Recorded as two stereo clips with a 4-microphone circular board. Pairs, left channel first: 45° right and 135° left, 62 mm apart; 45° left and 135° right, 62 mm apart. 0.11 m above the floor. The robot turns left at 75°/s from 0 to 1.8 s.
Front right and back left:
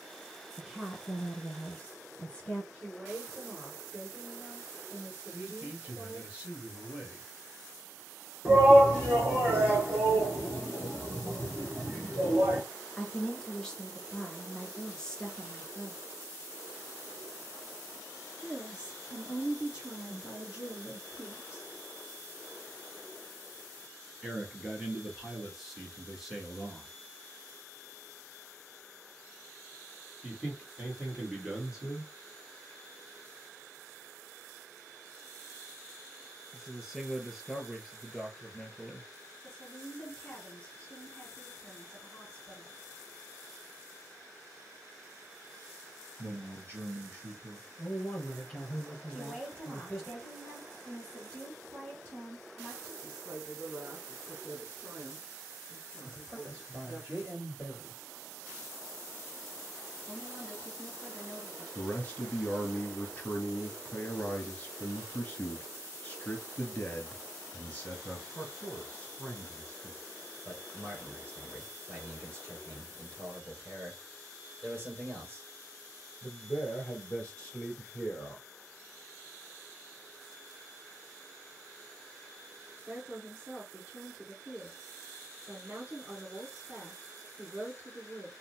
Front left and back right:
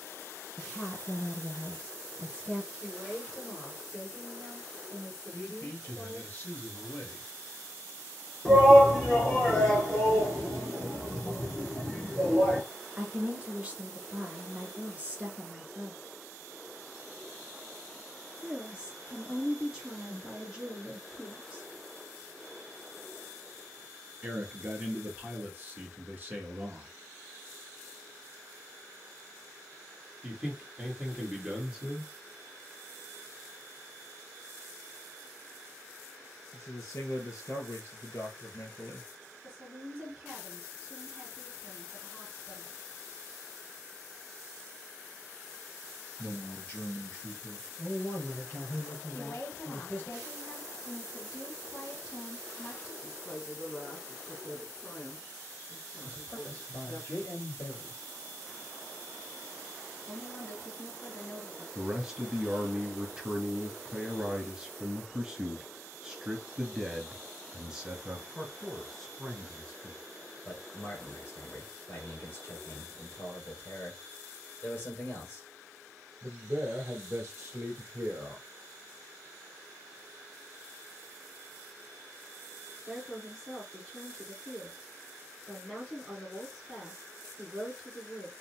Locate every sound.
0.6 s a woman speaking: 90° left, 1.2 m; by 2.6 s straight ahead, 1.2 m
2.7 s a woman speaking: 145° left, 1.7 m
5.3 s a man speaking: 80° left, 1.9 m
8.4 s a shout: 130° left, 1.9 m
13.0 s a woman speaking: 110° right, 1.2 m
18.4 s a woman speaking: 170° left, 1.4 m
24.2 s a man speaking: 145° right, 1.2 m
30.2 s a man speaking: 165° right, 1.5 m
36.5 s a man speaking: 55° left, 2 m
39.4 s a woman speaking: 95° right, 1.6 m
46.2 s a man speaking: 100° left, 2.5 m
47.8 s a man speaking: 60° left, 1.4 m
49.1 s a woman speaking: 80° left, 3 m
53.0 s a woman speaking: 90° left, 1.2 m
56.0 s a man speaking: 85° left, 3 m
60.1 s a woman speaking: 60° left, 1.9 m
61.8 s a man speaking: 80° right, 1.3 m
68.3 s a man speaking: 35° right, 1.1 m
70.5 s a man speaking: 90° left, 2.5 m
76.2 s a man speaking: 115° right, 1.4 m
82.9 s a woman speaking: 120° left, 1.7 m